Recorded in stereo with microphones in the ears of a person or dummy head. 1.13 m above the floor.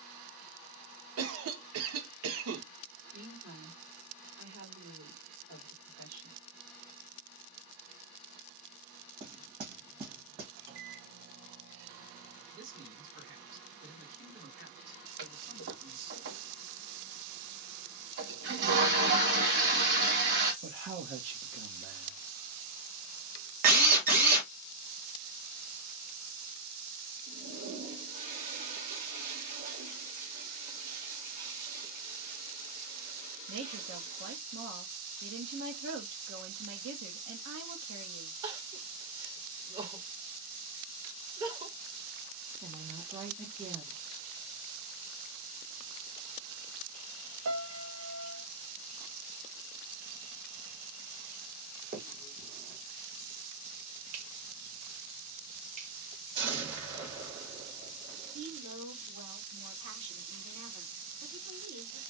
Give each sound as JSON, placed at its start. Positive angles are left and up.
{"t": 1.2, "sound": "a cough", "side_deg": -80, "distance_m": 1.1}
{"t": 3.1, "sound": "a woman speaking", "side_deg": -85, "distance_m": 2.0}
{"t": 9.2, "sound": "knocking", "side_deg": -40, "distance_m": 1.3}
{"t": 10.6, "sound": "a microwave", "side_deg": -60, "distance_m": 0.9}
{"t": 12.5, "sound": "a man speaking", "side_deg": -90, "distance_m": 2.0}
{"t": 15.2, "sound": "a toilet flushing", "side_deg": -65, "distance_m": 1.8}
{"t": 20.6, "sound": "a man speaking", "side_deg": -70, "distance_m": 0.9}
{"t": 23.6, "sound": "a drill", "side_deg": -45, "distance_m": 0.8}
{"t": 27.3, "sound": "a toilet flushing", "side_deg": -50, "distance_m": 1.2}
{"t": 33.5, "sound": "a woman speaking", "side_deg": -70, "distance_m": 1.0}
{"t": 38.4, "sound": "crying", "side_deg": -25, "distance_m": 0.9}
{"t": 42.6, "sound": "a woman speaking", "side_deg": -25, "distance_m": 0.7}
{"t": 47.5, "sound": "a piano", "side_deg": -75, "distance_m": 0.7}
{"t": 51.9, "sound": "a finger snap", "side_deg": -35, "distance_m": 1.0}
{"t": 56.4, "sound": "an explosion", "side_deg": -75, "distance_m": 1.4}
{"t": 58.3, "sound": "a woman speaking", "side_deg": -70, "distance_m": 1.7}